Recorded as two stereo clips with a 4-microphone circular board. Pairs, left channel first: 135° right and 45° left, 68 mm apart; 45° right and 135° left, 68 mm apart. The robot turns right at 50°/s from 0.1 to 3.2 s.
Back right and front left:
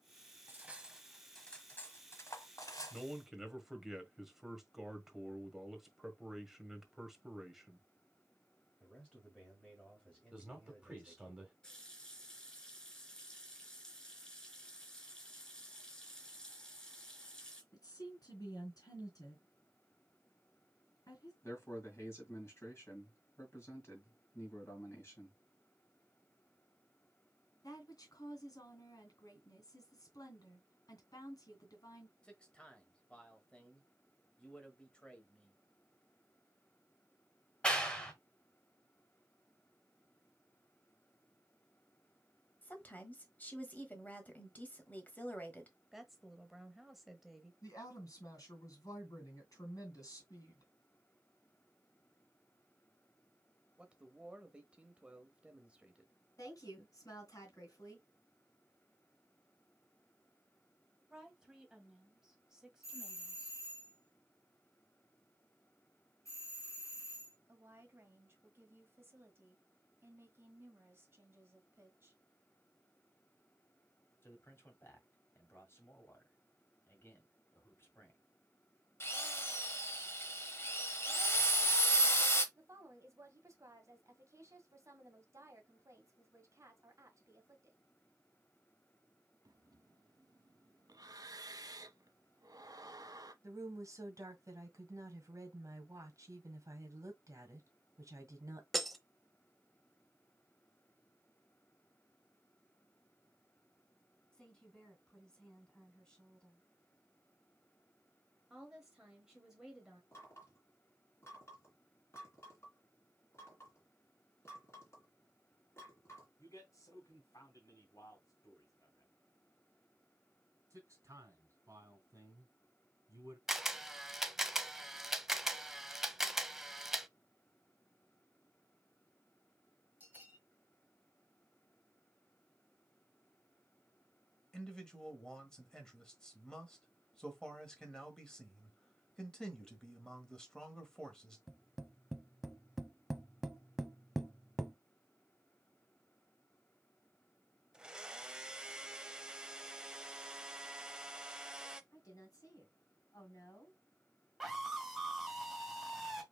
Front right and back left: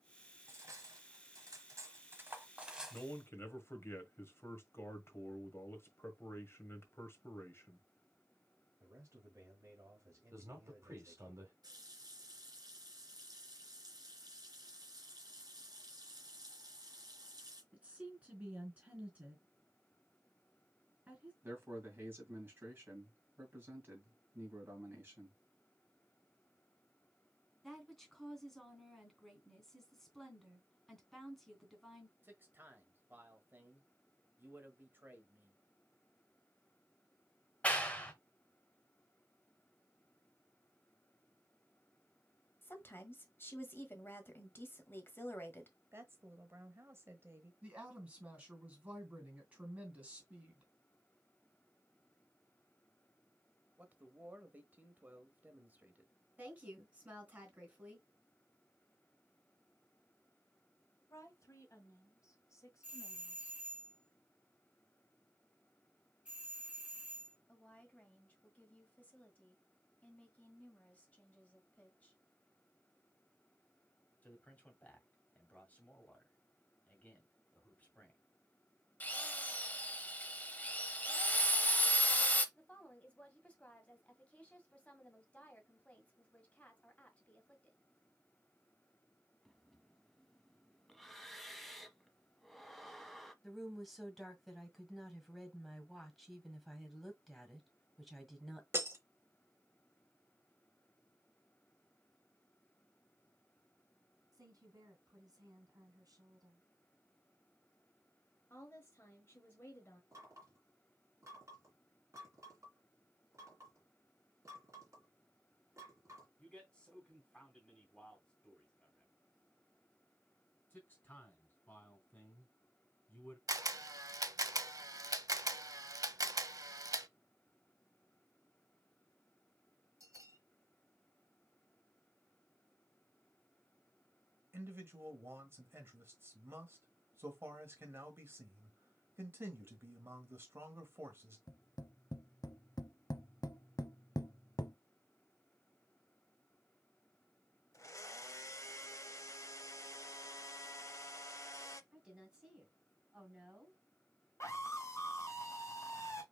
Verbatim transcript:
No one can ever forget his first guard tour with all its preparation and perspiration. The rest of the band made off as Does not the priest on the... It seemed to be untenanted. At his... Therefore, the Hayes administration represented Negro domination. That which causes honor and greatness is the splendor and bounty of the divine... Six times, vile thing, you would have betrayed me. Sometimes she was even rather indecently exhilarated. That's the little brown house, said Davy. The atom smasher was vibrating at tremendous speed. What the War of eighteen twelve demonstrated. Thank you, smiled Tad gratefully. Fry three onions, six tomatoes. A wide range will give you facility in making numerous changes of pitch. So the prince went back and brought some more water. And again, the hoop sprang. The following is what he prescribes as efficacious for some of the most dire complaints with which cats are apt to be afflicted. The room was so dark that I could not have read my watch even if I had looked at it, which I did not. Saint Hubert put his hand on her shoulder. All this time she was waited on. You get so confounded many wild stories about him. Six times, vile thing, you would... Individual wants and interests must, so far as can now be seen, continue to be among the stronger forces. I did not see you. Oh no?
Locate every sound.
0.5 s cutlery clinking: 100° left, 1.0 m; by 3.1 s 135° right, 1.0 m
2.9 s a man speaking: 55° right, 1.5 m; by 7.9 s 40° right, 1.5 m
8.8 s a man speaking: 155° left, 1.9 m
10.3 s a man speaking: 130° left, 1.7 m
11.6 s a running tap: 145° left, 3 m
17.7 s a woman speaking: 155° right, 3.5 m
21.4 s a man speaking: 175° right, 2.5 m
27.6 s a woman speaking: 135° right, 2.5 m
32.2 s a man speaking: 160° left, 1.3 m
37.6 s a clap: 80° right, 1.2 m
42.6 s a woman speaking: 80° right, 1.5 m
45.9 s a woman speaking: 125° left, 1.0 m
47.6 s a woman speaking: 160° right, 3.5 m
53.8 s a man speaking: 100° left, 1.0 m
56.4 s a woman speaking: 160° right, 3.5 m
61.1 s a woman speaking: 35° right, 1.9 m
62.8 s a doorbell: 160° right, 2.5 m
67.5 s a woman speaking: 10° left, 1.7 m
74.2 s a man speaking: 100° right, 1.9 m
79.0 s a drill: 100° right, 0.7 m
82.5 s a woman speaking: 20° left, 1.6 m
89.5 s breathing: 45° left, 0.8 m
93.4 s a woman speaking: 45° left, 1.7 m
98.7 s breaking glass: 135° left, 0.8 m
104.3 s a woman speaking: 150° left, 3 m
108.5 s a woman speaking: 30° right, 1.2 m
110.1 s knocking: 175° left, 2.5 m
116.4 s a man speaking: 125° right, 2 m
120.7 s a man speaking: 15° left, 2.5 m
123.5 s a camera shutter: 125° left, 0.6 m
130.0 s a bell: 105° left, 1.3 m
134.5 s a man speaking: 150° left, 1.4 m
141.5 s tapping: 45° right, 0.6 m
147.7 s a blender: 30° right, 0.5 m
151.9 s a woman speaking: 150° right, 2.5 m
154.4 s a scream: 40° right, 2 m